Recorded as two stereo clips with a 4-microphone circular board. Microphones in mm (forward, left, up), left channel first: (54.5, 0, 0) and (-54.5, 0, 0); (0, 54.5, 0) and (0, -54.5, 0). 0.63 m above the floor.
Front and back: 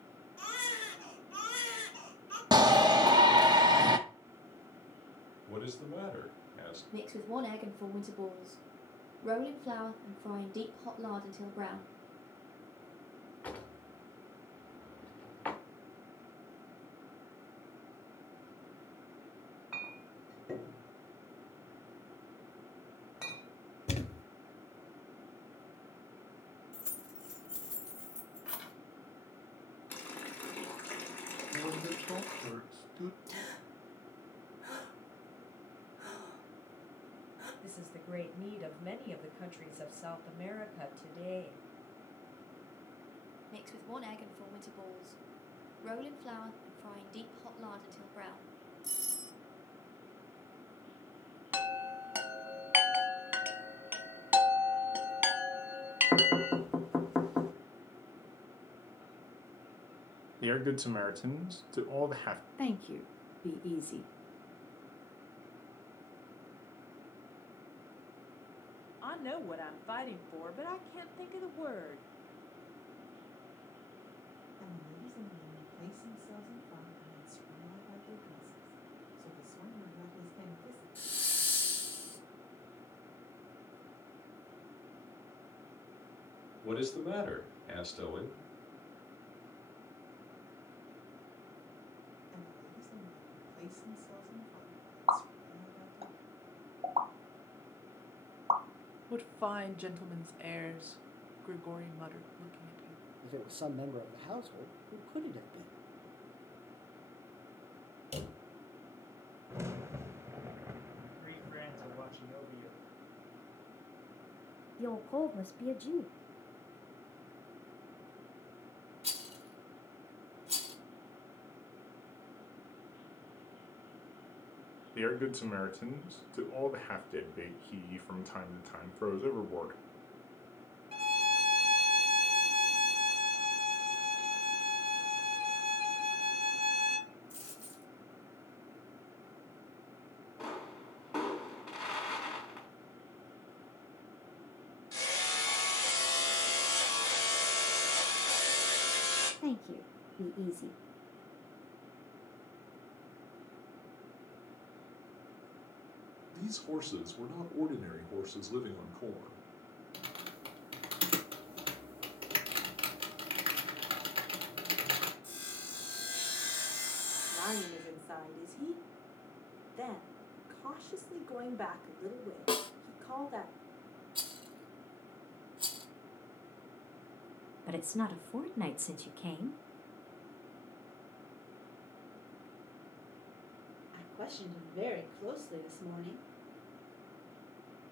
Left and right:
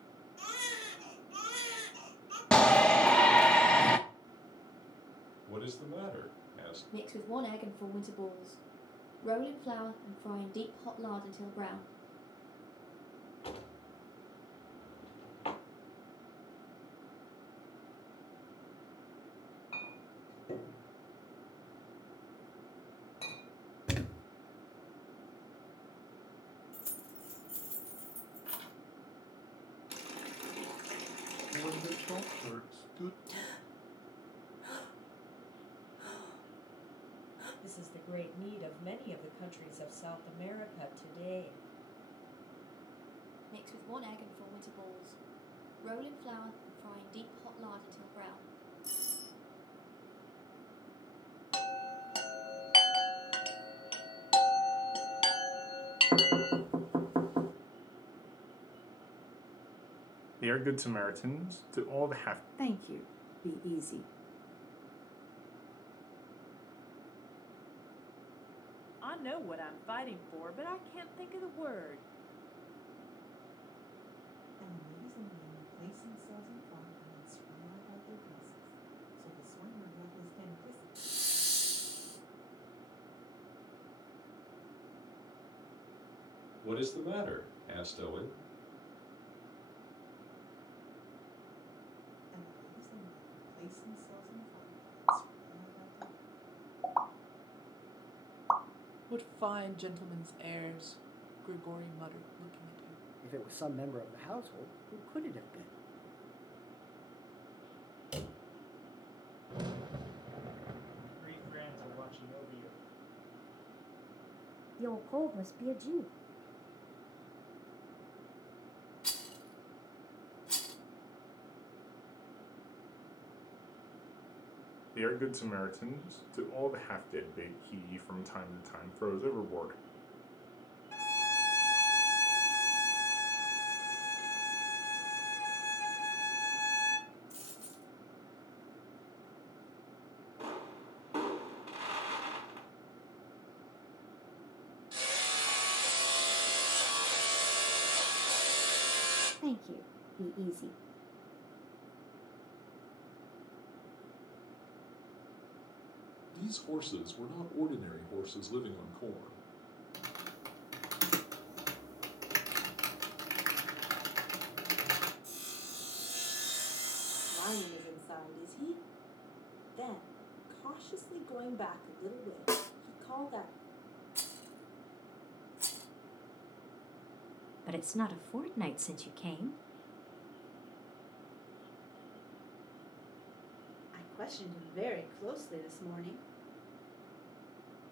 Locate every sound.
0.4 s a baby crying: 70° right, 3.5 m
2.5 s a shout: 165° left, 0.8 m
5.5 s a man speaking: 65° right, 2.5 m
6.9 s a woman speaking: 130° left, 1.1 m
13.4 s a drawer: 75° left, 0.8 m
19.7 s a clink: 95° left, 1.7 m
23.9 s a thud: 10° right, 0.9 m
26.7 s keys jangling: 95° right, 2.5 m
29.9 s a running tap: 70° right, 1.4 m
31.5 s a man speaking: 140° left, 2 m
33.3 s a gasp: 125° left, 2 m
37.6 s a woman speaking: 105° left, 2 m
43.5 s a woman speaking: 90° right, 1.3 m
48.8 s a doorbell: 135° right, 1.7 m
51.5 s a chime: 110° left, 0.8 m
56.1 s knocking: 95° right, 1.2 m
60.4 s a man speaking: 150° right, 0.9 m
62.6 s a woman speaking: 55° left, 0.9 m
69.0 s a woman speaking: 35° left, 0.7 m
74.6 s a woman speaking: 85° right, 2 m
81.0 s a hiss: 70° right, 3.5 m
86.6 s a man speaking: 85° right, 3.5 m
92.3 s a woman speaking: 90° right, 3.5 m
95.1 s a pop: straight behind, 0.7 m
99.1 s a woman speaking: 105° right, 0.9 m
103.2 s a man speaking: 160° right, 0.9 m
108.1 s a drawer: 170° right, 1.7 m
109.5 s a crack: 120° right, 0.6 m
111.2 s a man speaking: 60° right, 3 m
114.8 s a woman speaking: 55° right, 0.7 m
119.0 s a rattle: 170° left, 1.7 m
125.0 s a man speaking: 55° left, 1.0 m
130.9 s a violin: 155° left, 0.6 m
137.3 s a dropped coin: 105° right, 2.5 m
140.4 s a pop: 90° right, 3.5 m
144.9 s hammering: 55° right, 1.8 m
149.4 s a woman speaking: 50° right, 0.7 m
156.3 s a man speaking: 120° left, 1.5 m
159.9 s typing on a keyboard: 145° right, 0.9 m
165.2 s sawing: 70° right, 4 m
167.3 s a woman speaking: 110° left, 1.5 m
172.5 s a snare drum: 30° left, 0.7 m
174.2 s a rattle: 155° right, 0.9 m
177.7 s a woman speaking: 160° right, 0.8 m
183.9 s a woman speaking: 165° left, 1.9 m